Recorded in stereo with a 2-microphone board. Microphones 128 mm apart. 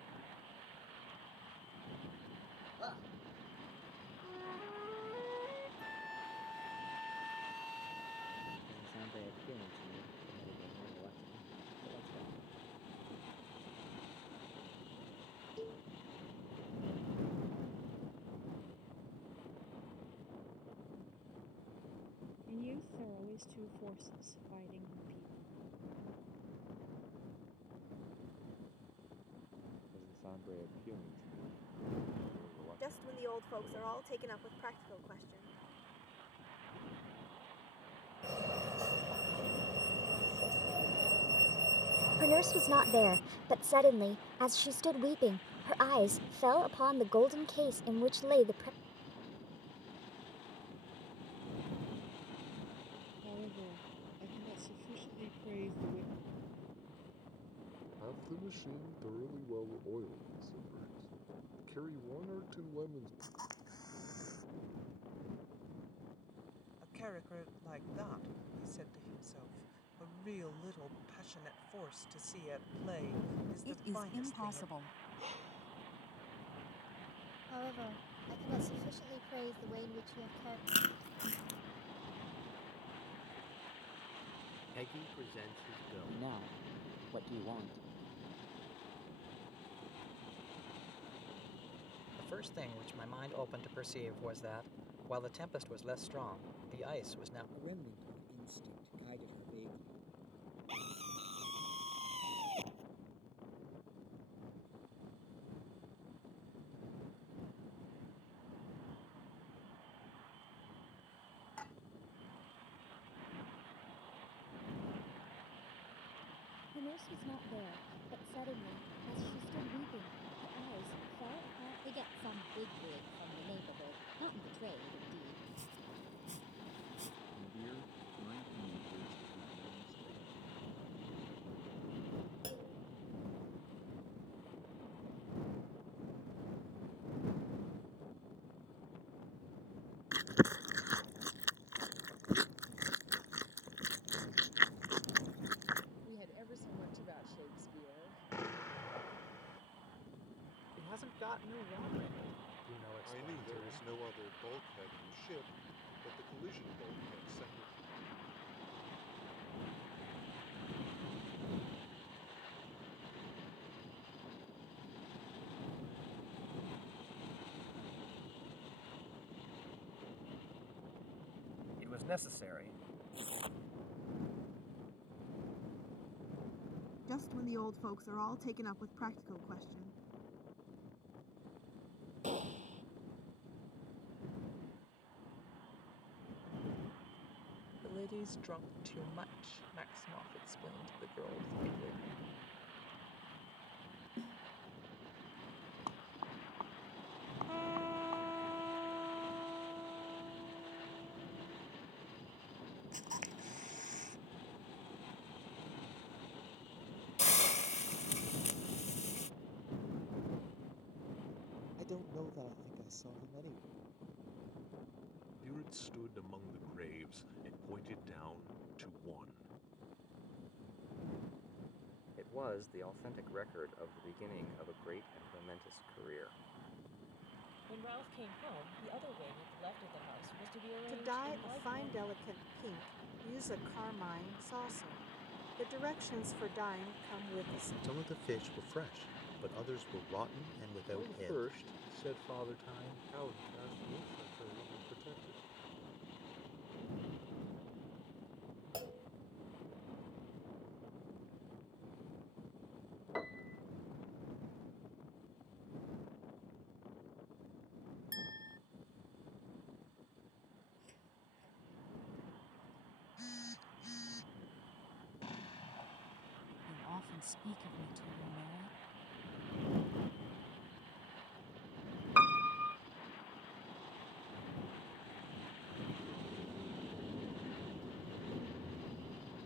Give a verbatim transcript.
Sampai akhirnya sini dari lewat lewat sekali. In youth, there are always two forces fighting in people. Doesn't sound very appealing to me. Just when the old folks are all taken up with practical questions. Her nurse was not there, but suddenly, as she stood weeping, her eyes fell upon the golden case in which lay the pre- However, I cannot sufficiently praise the witness. Have the machine thoroughly well oiled, said Briggs. Carry one or two lemons. A character like that, he said to himself. A real little passionate force to see at play is the finest thing. It is impossible. However, I cannot sufficiently praise the way in which you have character. Peggy presents his bill. Now, what do you want? The first thing which my mind opened to perceive was that, while the tempest was less strong, the ice was now... A remnant of instinct guided her vaguely. The nurse was not there, but suddenly, as she stood weeping, her eyes fell upon... They get some bigwig from the neighborhood, not in the trade, indeed. Dear, my teenagers We had ever so much about Shakespeare. It hasn't got no water in it. You know, it's I knew there was no other bulkhead in the ship, but the collision bulkhead separate. It was necessary. Just when the old folks are all taken up with practical questions. The lady's drunk too much, Maximoff explained to the girl with the wig. I don't know that I think I saw him anywhere. Spirit stood among the graves and pointed down to one. It was the authentic record of the beginning of a great and momentous career. When Ralph came home, the other wing left of the house was to be arranged to dye a fine, delicate pink. Use a carmine saucer. The directions for dyeing come with us. Some of the fish were fresh, but others were rotten and without head. First, said Father Time, how does this are really protected? You often speak of me to your Mary.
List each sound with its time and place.
2.8 s a shout: 30° right (ahead or behind)
4.2 s a flute: 20° right (ahead or behind)
5.8 s a flute: centre (ahead or behind)
8.7 s a man speaking: 20° left (ahead or behind)
15.6 s a cowbell: 5° right (ahead or behind)
22.5 s a woman speaking: 85° right
29.9 s a man speaking: 5° right (ahead or behind)
32.8 s a woman speaking: 20° left (ahead or behind)
38.2 s a fire alarm: 25° right (ahead or behind)
42.2 s a woman speaking: 30° right (ahead or behind)
53.2 s a woman speaking: 80° right
58.0 s a man speaking: 30° right (ahead or behind)
63.2 s a camera shutter: 30° left (ahead or behind)
66.8 s a woman speaking: 5° right (ahead or behind)
73.7 s a woman speaking: 20° left (ahead or behind)
75.2 s breathing: 55° right (ahead or behind)
77.5 s a woman speaking: 30° right (ahead or behind)
80.7 s chewing: 60° left (ahead or behind)
84.7 s a man speaking: 15° left (ahead or behind)
86.1 s a man speaking: 55° right (ahead or behind)
92.2 s a man speaking: 5° right (ahead or behind)
97.5 s a man speaking: 50° right (ahead or behind)
100.7 s a scream: 50° right (ahead or behind)
111.6 s dishes clattering: 10° left (ahead or behind)
116.7 s a woman speaking: 30° left (ahead or behind)
121.8 s a woman speaking: 80° right
125.5 s chopping: 70° right (ahead or behind)
127.3 s a man speaking: 30° left (ahead or behind)
132.4 s a clunk: 45° right (ahead or behind)
140.1 s chewing: 20° right (ahead or behind)
146.1 s a woman speaking: 30° right (ahead or behind)
148.3 s an explosion: 20° left (ahead or behind)
150.8 s a man speaking: 35° right (ahead or behind)
153.1 s a man speaking: 10° left (ahead or behind)
171.8 s a man speaking: 15° right (ahead or behind)
173.1 s tearing paper: 45° right (ahead or behind)
177.1 s a woman speaking: 25° left (ahead or behind)
182.2 s a gunshot: 70° right (ahead or behind)
187.8 s a woman speaking: 5° left (ahead or behind)
194.2 s a snare drum: 65° right (ahead or behind)
195.9 s knocking: 60° right (ahead or behind)
197.5 s a trumpet: 20° right (ahead or behind)
202.9 s a camera shutter: 80° right
207.2 s a hiss: 60° left (ahead or behind)
211.8 s a man speaking: 25° right (ahead or behind)
215.4 s a man speaking: 5° left (ahead or behind)
222.2 s a man speaking: 15° left (ahead or behind)
227.7 s a woman speaking: 55° right (ahead or behind)
230.9 s a woman speaking: 20° right (ahead or behind)
237.8 s a man speaking: centre (ahead or behind)
240.9 s a man speaking: centre (ahead or behind)
243.1 s a man speaking: 25° right (ahead or behind)
248.7 s a clunk: 40° right (ahead or behind)
253.2 s a piano: centre (ahead or behind)
258.1 s a clink: 25° right (ahead or behind)
260.8 s a cupboard door: 85° right
263.2 s a phone buzzing: 25° left (ahead or behind)
265.2 s an explosion: 45° left (ahead or behind)
266.7 s a woman speaking: 40° right (ahead or behind)
272.2 s a piano: 15° right (ahead or behind)
276.0 s a sliding door: 25° right (ahead or behind)